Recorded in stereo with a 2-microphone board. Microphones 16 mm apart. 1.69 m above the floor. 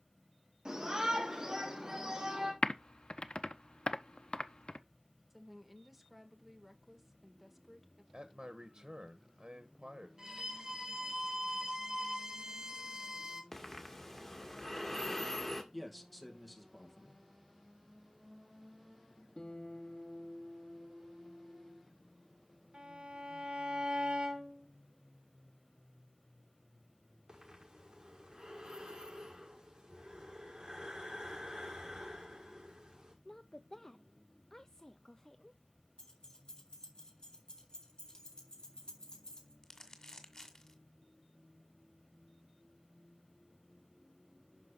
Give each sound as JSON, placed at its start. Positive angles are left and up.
{"t": 0.7, "sound": "a shout", "side_deg": -45, "distance_m": 4.0}
{"t": 2.6, "sound": "typing on a keyboard", "side_deg": 70, "distance_m": 0.6}
{"t": 5.3, "sound": "a woman speaking", "side_deg": -15, "distance_m": 1.8}
{"t": 8.1, "sound": "a man speaking", "side_deg": -60, "distance_m": 1.1}
{"t": 10.2, "sound": "a violin", "side_deg": -35, "distance_m": 5.0}
{"t": 13.5, "sound": "breathing", "side_deg": 30, "distance_m": 2.0}
{"t": 15.7, "sound": "a man speaking", "side_deg": 10, "distance_m": 2.5}
{"t": 19.4, "sound": "a guitar", "side_deg": 55, "distance_m": 1.8}
{"t": 22.7, "sound": "a violin", "side_deg": -70, "distance_m": 4.5}
{"t": 27.3, "sound": "breathing", "side_deg": -55, "distance_m": 5.5}
{"t": 33.2, "sound": "a woman speaking", "side_deg": 35, "distance_m": 0.6}
{"t": 36.0, "sound": "keys jangling", "side_deg": 50, "distance_m": 3.5}
{"t": 39.6, "sound": "crumpling", "side_deg": 40, "distance_m": 1.9}